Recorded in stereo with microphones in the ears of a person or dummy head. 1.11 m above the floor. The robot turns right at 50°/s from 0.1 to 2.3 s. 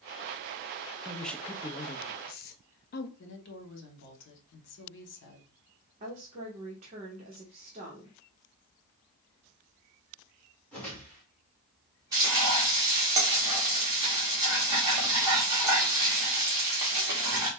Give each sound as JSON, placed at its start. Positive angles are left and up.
{"t": 1.1, "sound": "a woman speaking", "azimuth_deg": -5, "distance_m": 0.7}
{"t": 3.2, "sound": "a woman speaking", "side_deg": 65, "distance_m": 1.4}
{"t": 6.0, "sound": "a woman speaking", "side_deg": -35, "distance_m": 1.0}
{"t": 10.7, "sound": "a whoosh", "side_deg": 5, "distance_m": 1.3}
{"t": 12.1, "sound": "frying", "side_deg": -20, "distance_m": 1.4}